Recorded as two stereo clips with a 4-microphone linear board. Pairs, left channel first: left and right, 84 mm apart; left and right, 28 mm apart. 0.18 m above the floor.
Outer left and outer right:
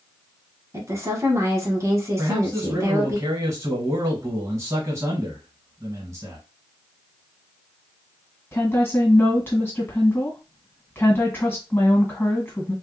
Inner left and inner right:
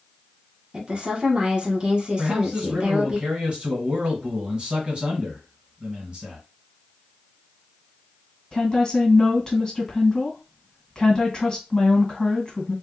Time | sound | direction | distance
0.7 | a woman speaking | 35° right (ahead or behind) | 1.1 m
2.2 | a man speaking | 35° right (ahead or behind) | 1.5 m
8.5 | a woman speaking | 25° left (ahead or behind) | 1.6 m